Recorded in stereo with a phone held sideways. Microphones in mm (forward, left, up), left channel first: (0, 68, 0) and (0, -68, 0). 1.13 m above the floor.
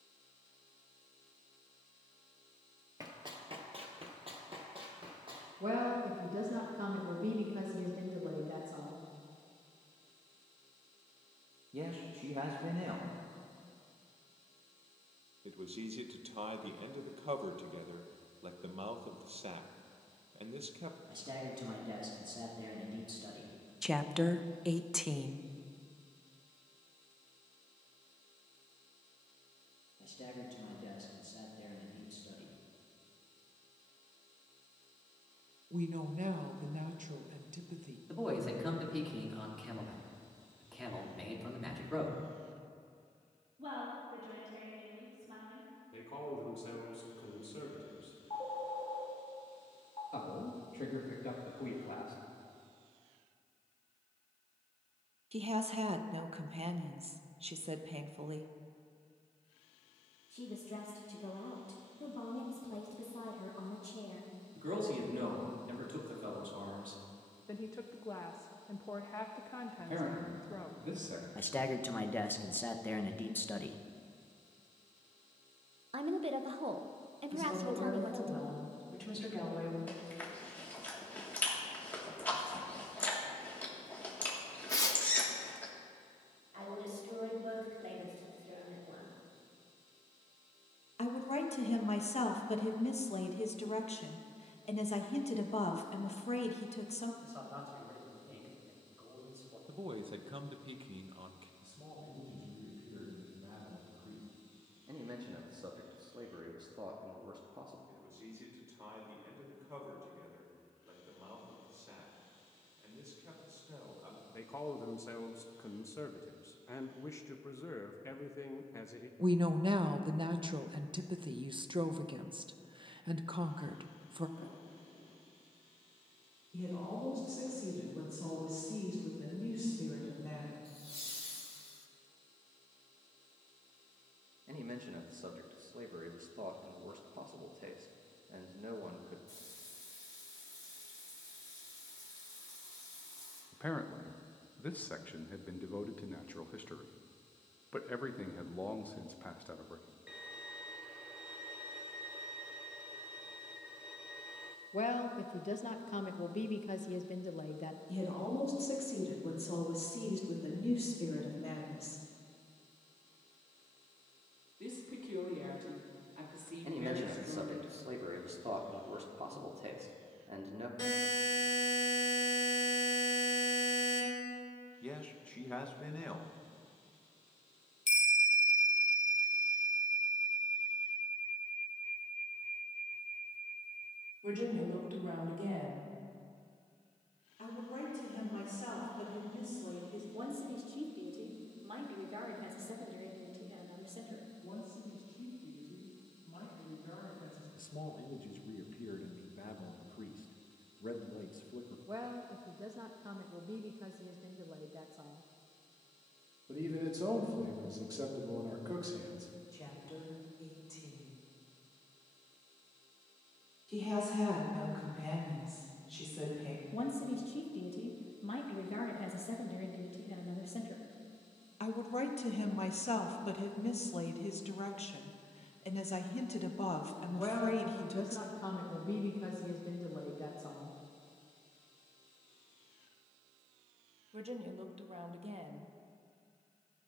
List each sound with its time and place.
3.0 s running footsteps: 30° right (ahead or behind), 1.4 m; by 5.5 s 40° right (ahead or behind), 3 m
5.6 s a woman speaking: 75° right (ahead or behind), 1.1 m
11.7 s a man speaking: 50° right (ahead or behind), 0.8 m
15.4 s a man speaking: 50° right (ahead or behind), 0.6 m
21.1 s a man speaking: 35° right (ahead or behind), 1.5 m
23.8 s a woman speaking: 5° right (ahead or behind), 0.5 m
30.0 s a man speaking: 80° left, 4 m
35.7 s a woman speaking: 70° right (ahead or behind), 0.7 m
38.1 s a man speaking: centre (ahead or behind), 2 m
43.6 s a woman speaking: 50° right (ahead or behind), 2.0 m
45.9 s a man speaking: 55° left (ahead or behind), 2.5 m
48.3 s a phone ringing: 50° left (ahead or behind), 2.5 m
50.1 s a man speaking: 80° left, 1.3 m
55.3 s a woman speaking: 50° right (ahead or behind), 0.6 m
60.3 s a woman speaking: 55° left (ahead or behind), 1.3 m
64.5 s a man speaking: 80° right, 2.0 m
67.5 s a woman speaking: 25° left (ahead or behind), 0.5 m
69.8 s a man speaking: 65° right (ahead or behind), 1.8 m
71.3 s a man speaking: 15° left (ahead or behind), 0.6 m
75.9 s a woman speaking: 45° right (ahead or behind), 0.5 m
77.3 s a woman speaking: 5° left (ahead or behind), 4 m
79.9 s chewing: 15° left (ahead or behind), 1.4 m
84.7 s tearing paper: 25° left (ahead or behind), 0.9 m
86.5 s a woman speaking: 70° right (ahead or behind), 3.5 m
91.0 s a woman speaking: 50° left (ahead or behind), 0.9 m
97.2 s a man speaking: 20° right (ahead or behind), 3 m
99.7 s a man speaking: 40° right (ahead or behind), 0.6 m
101.6 s a man speaking: 35° right (ahead or behind), 4 m
104.9 s a man speaking: 30° right (ahead or behind), 0.8 m
107.9 s a man speaking: 25° right (ahead or behind), 2.5 m
114.3 s a man speaking: 20° left (ahead or behind), 0.6 m
119.2 s a woman speaking: 40° right (ahead or behind), 0.5 m
124.4 s a sliding door: 75° left (ahead or behind), 1.7 m
126.5 s a woman speaking: 10° left (ahead or behind), 3 m
130.7 s laughter: 45° left (ahead or behind), 1.8 m
134.5 s a man speaking: 75° right (ahead or behind), 0.9 m
139.3 s a running tap: 30° left (ahead or behind), 3.5 m
143.5 s a man speaking: 10° left (ahead or behind), 0.5 m
150.1 s a violin: 10° right (ahead or behind), 0.7 m
154.7 s a woman speaking: 65° left (ahead or behind), 0.6 m
157.9 s a woman speaking: 45° left (ahead or behind), 1.9 m
164.6 s a woman speaking: 80° right, 2.0 m
166.6 s a man speaking: 50° right (ahead or behind), 1.1 m
170.8 s a buzzer: 30° left (ahead or behind), 3.5 m
174.8 s a man speaking: 10° left (ahead or behind), 0.7 m
177.9 s a bell: 55° left (ahead or behind), 0.8 m
184.2 s a woman speaking: 75° right (ahead or behind), 2.5 m
187.4 s a woman speaking: 80° left, 4 m
190.1 s a woman speaking: 45° right (ahead or behind), 1.6 m
194.4 s a woman speaking: 65° left (ahead or behind), 2.5 m
197.6 s a man speaking: 85° left, 0.9 m
201.9 s a woman speaking: 25° right (ahead or behind), 0.5 m
206.5 s a man speaking: 25° right (ahead or behind), 1.5 m
209.5 s a woman speaking: 25° left (ahead or behind), 3 m
213.7 s a woman speaking: centre (ahead or behind), 3 m
216.7 s a woman speaking: 50° left (ahead or behind), 1.0 m
221.6 s a woman speaking: 50° left (ahead or behind), 0.8 m
227.2 s a woman speaking: 25° left (ahead or behind), 1.0 m
234.1 s a woman speaking: 50° right (ahead or behind), 0.7 m